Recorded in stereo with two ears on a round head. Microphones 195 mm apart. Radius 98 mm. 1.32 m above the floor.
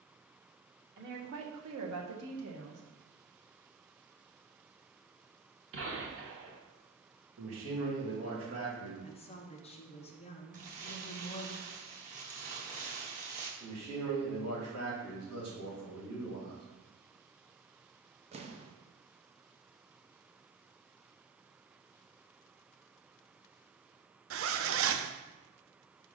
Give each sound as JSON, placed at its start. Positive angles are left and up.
{"t": 1.0, "sound": "a woman speaking", "side_deg": -50, "distance_m": 1.2}
{"t": 5.7, "sound": "a gunshot", "side_deg": -60, "distance_m": 1.5}
{"t": 7.4, "sound": "a man speaking", "side_deg": -70, "distance_m": 1.8}
{"t": 9.0, "sound": "a woman speaking", "side_deg": 30, "distance_m": 0.9}
{"t": 10.5, "sound": "crumpling", "side_deg": -35, "distance_m": 1.1}
{"t": 13.6, "sound": "a man speaking", "side_deg": -85, "distance_m": 3.0}
{"t": 18.3, "sound": "an explosion", "side_deg": -30, "distance_m": 0.7}
{"t": 24.3, "sound": "a zipper", "side_deg": -65, "distance_m": 0.5}